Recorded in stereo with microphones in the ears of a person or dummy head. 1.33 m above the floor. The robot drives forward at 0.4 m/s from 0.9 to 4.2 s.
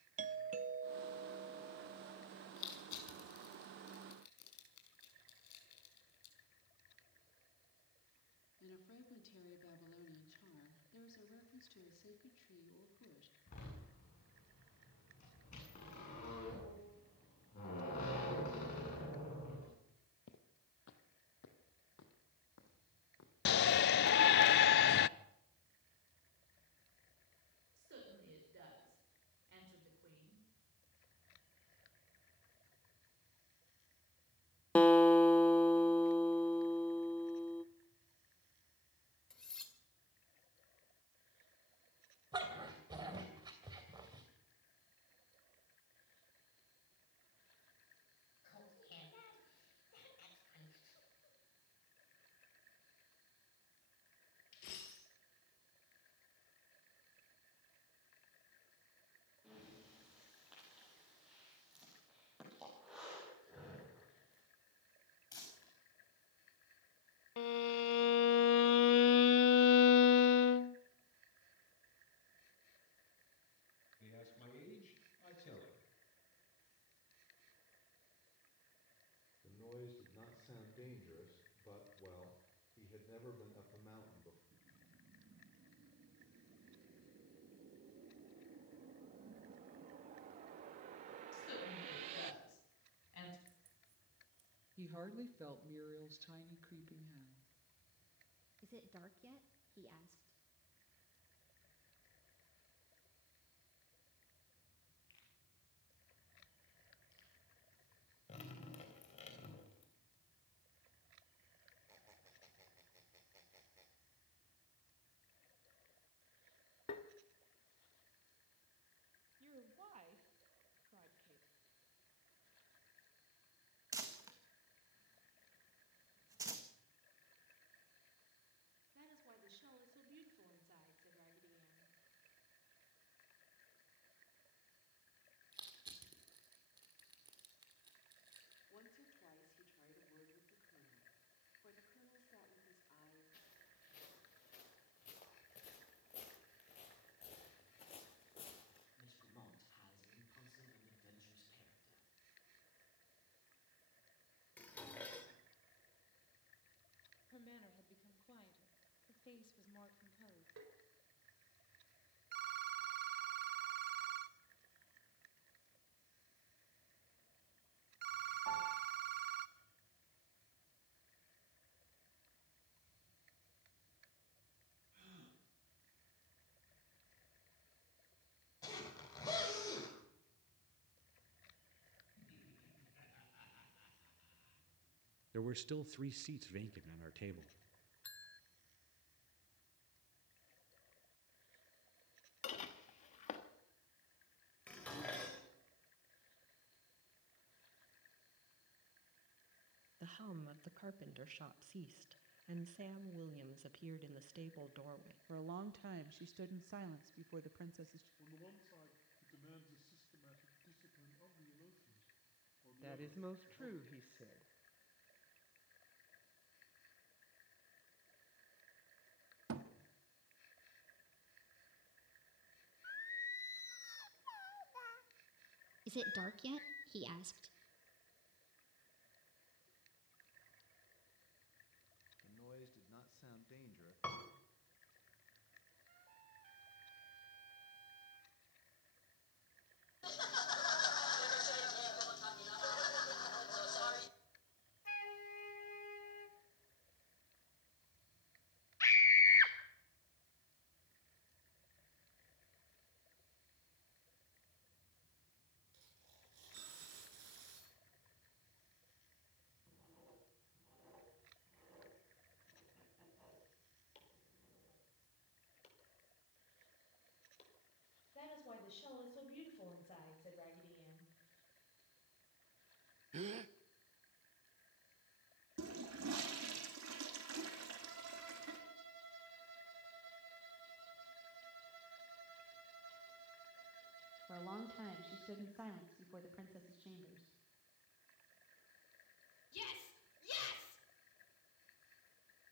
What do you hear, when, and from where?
0.2 s a doorbell: 40° right (ahead or behind), 0.8 m; by 2.3 s 25° right (ahead or behind), 1.2 m
2.6 s crushing: 80° left, 5 m
8.6 s a woman speaking: 70° left (ahead or behind), 3 m
13.5 s a door slam: 40° left (ahead or behind), 9 m
20.3 s footsteps: 55° left (ahead or behind), 2.5 m; by 23.3 s 70° left (ahead or behind), 4 m
23.4 s a shout: 55° left (ahead or behind), 0.7 m
27.8 s a woman speaking: 55° right (ahead or behind), 6 m
34.8 s a guitar: 5° left (ahead or behind), 0.6 m
39.3 s cutlery clinking: 5° left (ahead or behind), 2.5 m
42.3 s a dog barking: 20° right (ahead or behind), 2.5 m
48.4 s laughter: 45° left (ahead or behind), 7 m
54.5 s a dropped coin: 35° left (ahead or behind), 1.7 m
59.4 s breathing: centre (ahead or behind), 9.5 m
65.3 s crumpling: 15° left (ahead or behind), 7.5 m
67.4 s a violin: 70° left (ahead or behind), 0.6 m
74.0 s a man speaking: 45° left (ahead or behind), 6 m
79.4 s a man speaking: 20° left (ahead or behind), 4.5 m
84.5 s a whoosh: 45° right (ahead or behind), 0.9 m
91.3 s a woman speaking: 70° left (ahead or behind), 9.5 m
93.5 s keys jangling: 25° right (ahead or behind), 3 m
94.8 s a woman speaking: 15° right (ahead or behind), 1.8 m
98.6 s a woman speaking: 10° right (ahead or behind), 1.2 m
105.1 s a pop: 20° left (ahead or behind), 6 m
108.3 s dripping: 35° left (ahead or behind), 3.5 m
111.9 s a squeak: 15° right (ahead or behind), 3.5 m
116.9 s tapping: 25° left (ahead or behind), 1.1 m
119.4 s a woman speaking: 35° right (ahead or behind), 2.5 m
123.9 s crumpling: 15° right (ahead or behind), 1.8 m
128.9 s a woman speaking: 50° right (ahead or behind), 3 m
135.5 s crushing: 25° right (ahead or behind), 2.5 m
138.7 s a woman speaking: 40° left (ahead or behind), 4 m
143.3 s footsteps: 50° left (ahead or behind), 7 m; by 148.9 s 30° left (ahead or behind), 4 m
149.0 s a man speaking: 20° left (ahead or behind), 4 m
154.6 s dishes clattering: 10° left (ahead or behind), 3 m
157.3 s a woman speaking: 35° left (ahead or behind), 3 m
160.6 s tapping: 65° right (ahead or behind), 4.5 m
162.3 s a phone ringing: 45° right (ahead or behind), 0.8 m
168.5 s a piano: 80° right, 3 m
174.9 s a gasp: 45° right (ahead or behind), 7.5 m
178.6 s a zipper: 25° left (ahead or behind), 5.5 m
182.2 s laughter: 70° left (ahead or behind), 9.5 m
185.3 s a man speaking: 55° right (ahead or behind), 0.7 m
188.0 s a bell: 5° left (ahead or behind), 0.6 m
192.4 s dishes clattering: 35° left (ahead or behind), 1.4 m
194.7 s dishes clattering: 5° left (ahead or behind), 4 m
200.0 s a woman speaking: 35° right (ahead or behind), 0.9 m
205.3 s a woman speaking: 50° right (ahead or behind), 0.7 m
208.2 s a man speaking: 30° left (ahead or behind), 3 m
212.8 s a woman speaking: 10° right (ahead or behind), 0.7 m
219.5 s a thud: 65° right (ahead or behind), 1.4 m
222.8 s singing: 10° left (ahead or behind), 0.7 m
225.9 s a woman speaking: 20° right (ahead or behind), 0.8 m
232.2 s a man speaking: 60° left (ahead or behind), 1.4 m
234.0 s a piano: 10° left (ahead or behind), 3 m
235.9 s a trumpet: 35° right (ahead or behind), 1.8 m
240.0 s laughter: 30° left (ahead or behind), 0.7 m
244.8 s a flute: 45° left (ahead or behind), 1.8 m
248.8 s a scream: 15° left (ahead or behind), 2.0 m
255.7 s a dropped coin: 85° right, 8 m
259.7 s writing: 5° right (ahead or behind), 8.5 m
263.9 s chopping: 40° left (ahead or behind), 5.5 m
268.1 s a woman speaking: 35° left (ahead or behind), 5.5 m
273.1 s a gasp: 30° right (ahead or behind), 0.6 m
275.6 s a toilet flushing: 75° right (ahead or behind), 3.5 m
277.9 s a violin: 65° right (ahead or behind), 5.5 m
284.3 s a woman speaking: 5° right (ahead or behind), 2.5 m
289.5 s a shout: 90° left, 4.5 m